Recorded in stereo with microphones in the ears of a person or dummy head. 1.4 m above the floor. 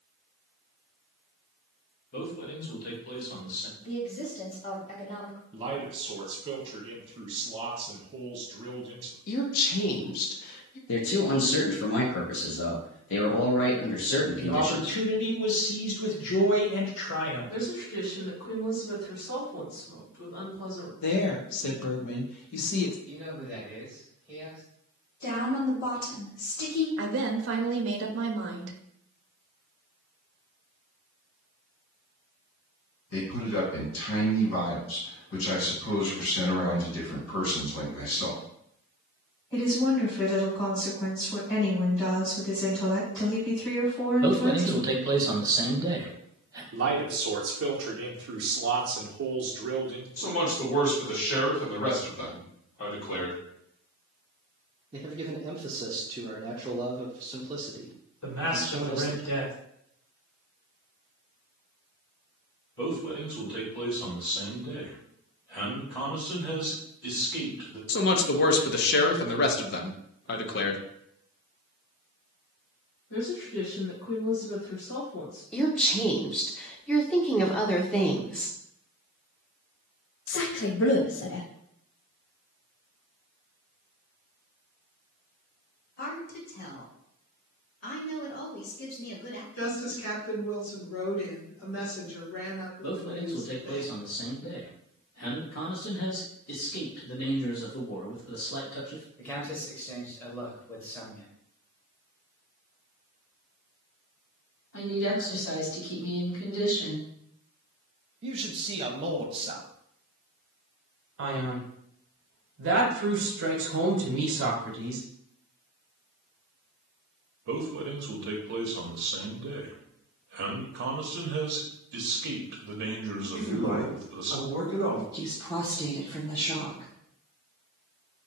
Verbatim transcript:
Both weddings will take place on the same. The existence of economic light of sorts filtered in through slots and holes drilled into. You're changed. They're too uncertain for my purposes, though. They were all right under certain conditions. The opportunity was seized with joy and triumph. There's a tradition that Queen Elizabeth herself once smoked with unpleasant. There, said Bergman. You see it. You know who that is? He asked. Down on the bottom, sticky. I then finally made up my mind. They put it up in tiny vials, which I suppose were sent around to different persons like myself. It is wonderfully little consequence what anyone does with his intellect till he be three or four and Both weddings will take place on the same day. Light of sorts filtered in through slots and holes drilled in. So much the worse for the sheriff and the rest of them, I declared. They have given emphasis to our natural love of simplicity. The mask of the Red Death. Both weddings will take place on the same day, and Coniston has escaped. The so much the worse for the sheriff and the rest of them, I declared. There's a tradition that Queen Elizabeth herself once. You're changed. You're thinking of other things. Sacré bleu, said Ed. Hard to tell. I know it always gives me a good appetite. Just as Captain Wilson rode in, a messenger ran up. Both weddings will take place on the same day, and Coniston has escaped the dangers of the war with a slight touch of... The Countess exchanged a look with Sonia. I need exercise to keep me in condition. You should see a lord, son. Ion. That truth strikes home to me, Socrates. Both weddings will take place on the same day, and Coniston has escaped the dangers of the war with us. I'll work it off. He's prostrated from the shock.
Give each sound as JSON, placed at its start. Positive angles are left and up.
{"t": 2.1, "sound": "a man speaking", "side_deg": 50, "distance_m": 1.3}
{"t": 3.8, "sound": "a woman speaking", "side_deg": 30, "distance_m": 1.1}
{"t": 5.5, "sound": "a man speaking", "side_deg": -20, "distance_m": 0.8}
{"t": 9.3, "sound": "a woman speaking", "side_deg": 55, "distance_m": 0.7}
{"t": 10.9, "sound": "a man speaking", "side_deg": 60, "distance_m": 0.6}
{"t": 14.4, "sound": "a man speaking", "side_deg": 70, "distance_m": 1.3}
{"t": 17.5, "sound": "a woman speaking", "side_deg": 80, "distance_m": 1.7}
{"t": 21.0, "sound": "a woman speaking", "side_deg": 60, "distance_m": 0.6}
{"t": 23.1, "sound": "a man speaking", "side_deg": 10, "distance_m": 1.2}
{"t": 25.2, "sound": "a woman speaking", "side_deg": 50, "distance_m": 1.3}
{"t": 27.0, "sound": "a woman speaking", "side_deg": -60, "distance_m": 0.7}
{"t": 33.1, "sound": "a man speaking", "side_deg": 80, "distance_m": 1.9}
{"t": 39.5, "sound": "a woman speaking", "side_deg": 30, "distance_m": 1.6}
{"t": 44.2, "sound": "a man speaking", "side_deg": -20, "distance_m": 0.8}
{"t": 46.7, "sound": "a man speaking", "side_deg": -65, "distance_m": 0.7}
{"t": 50.2, "sound": "a man speaking", "side_deg": 45, "distance_m": 1.3}
{"t": 54.9, "sound": "a man speaking", "side_deg": -20, "distance_m": 0.5}
{"t": 58.2, "sound": "a man speaking", "side_deg": 85, "distance_m": 1.7}
{"t": 62.8, "sound": "a man speaking", "side_deg": 20, "distance_m": 1.3}
{"t": 67.9, "sound": "a man speaking", "side_deg": 55, "distance_m": 0.5}
{"t": 73.1, "sound": "a woman speaking", "side_deg": 65, "distance_m": 0.8}
{"t": 75.5, "sound": "a woman speaking", "side_deg": 10, "distance_m": 0.6}
{"t": 80.3, "sound": "a woman speaking", "side_deg": 65, "distance_m": 0.6}
{"t": 86.0, "sound": "a woman speaking", "side_deg": 50, "distance_m": 0.8}
{"t": 89.6, "sound": "a woman speaking", "side_deg": 75, "distance_m": 1.5}
{"t": 92.8, "sound": "a man speaking", "side_deg": 90, "distance_m": 1.2}
{"t": 99.2, "sound": "a man speaking", "side_deg": 15, "distance_m": 1.0}
{"t": 104.7, "sound": "a woman speaking", "side_deg": 80, "distance_m": 1.7}
{"t": 108.2, "sound": "a man speaking", "side_deg": -30, "distance_m": 0.7}
{"t": 111.2, "sound": "a man speaking", "side_deg": -65, "distance_m": 0.9}
{"t": 117.5, "sound": "a man speaking", "side_deg": -65, "distance_m": 0.7}
{"t": 123.3, "sound": "a man speaking", "side_deg": 80, "distance_m": 1.5}
{"t": 125.1, "sound": "a woman speaking", "side_deg": 20, "distance_m": 0.8}